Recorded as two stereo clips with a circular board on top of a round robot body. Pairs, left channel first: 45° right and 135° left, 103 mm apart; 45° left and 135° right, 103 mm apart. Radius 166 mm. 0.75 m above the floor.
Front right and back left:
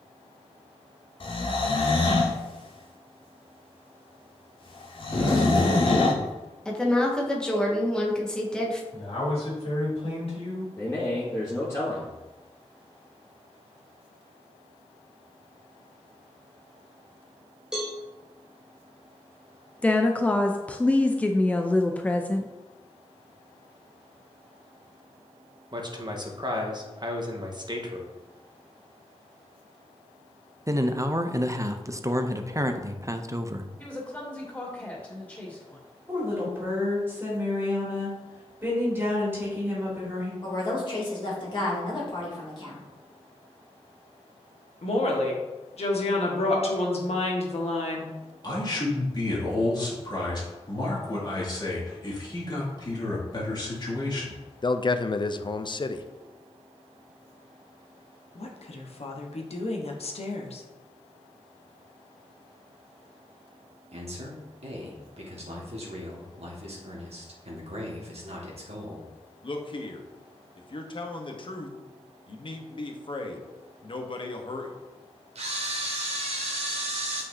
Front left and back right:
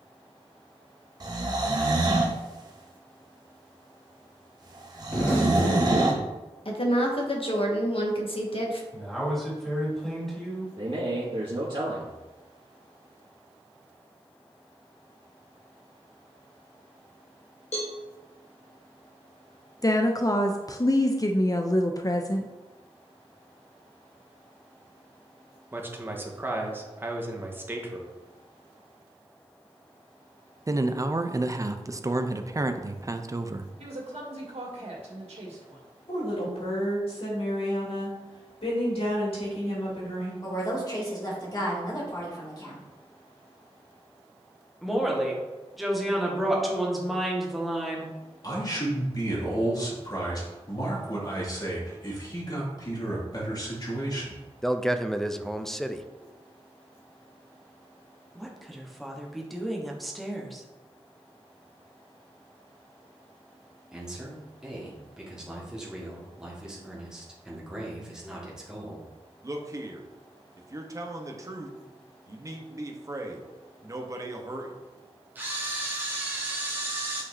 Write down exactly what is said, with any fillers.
At the mouth of the Jordan, one could see dead... Now is it very plain to you? They may. There's no telling. Santa Claus, please give me a little present. Much to my surprise, I was in my stateroom. In an hour and a half, the storm had apparently passed over. He was a clumsy coquette and a chaste one. Poor little bird, said Mariana, bending down and taking him up in her hand. Or were those traces left to guide another party from the camp? Morally, Josiana brought to one's mind the line, I shouldn't be at all surprised. Mark what I say, if he got Peter a better situation. They'll get him at his home city. What could her father be doing upstairs? Answer A, because life is real, life is earnest, and the grave is not its goal. Look here, if you're telling the truth, you needn't be afraid. Nobody will hurt you.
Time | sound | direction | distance
1.2 | snoring | 80° right | 0.6 m
5.1 | a zipper | 20° right | 2.5 m
6.7 | a woman speaking | 35° left | 1.6 m
8.9 | a man speaking | 40° right | 3 m
10.8 | a man speaking | 100° right | 2.0 m
17.7 | a cowbell | 50° left | 0.6 m
19.8 | a woman speaking | 25° left | 0.7 m
25.7 | a man speaking | 160° left | 1.4 m
30.7 | a man speaking | straight behind | 0.8 m
33.8 | a woman speaking | 120° right | 2.5 m
36.1 | a woman speaking | 65° left | 3.5 m
40.4 | a woman speaking | 5° right | 3 m
44.8 | a woman speaking | 45° right | 1.8 m
48.4 | a man speaking | straight ahead | 2.5 m
54.6 | a man speaking | 40° right | 0.7 m
58.4 | a woman speaking | 45° right | 1.2 m
63.9 | a man speaking | 140° left | 1.8 m
69.4 | a man speaking | 80° right | 1.1 m
75.3 | a camera shutter | 155° left | 0.9 m